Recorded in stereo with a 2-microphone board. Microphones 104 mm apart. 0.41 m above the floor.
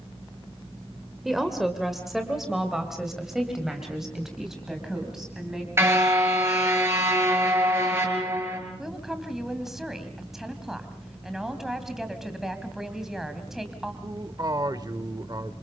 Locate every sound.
1.2 s a woman speaking: centre (ahead or behind), 1.8 m; by 5.7 s 5° right (ahead or behind), 3.5 m
5.8 s a car horn: 25° right (ahead or behind), 4.5 m
8.8 s a woman speaking: 5° right (ahead or behind), 2.5 m
14.0 s a man speaking: 40° right (ahead or behind), 1.1 m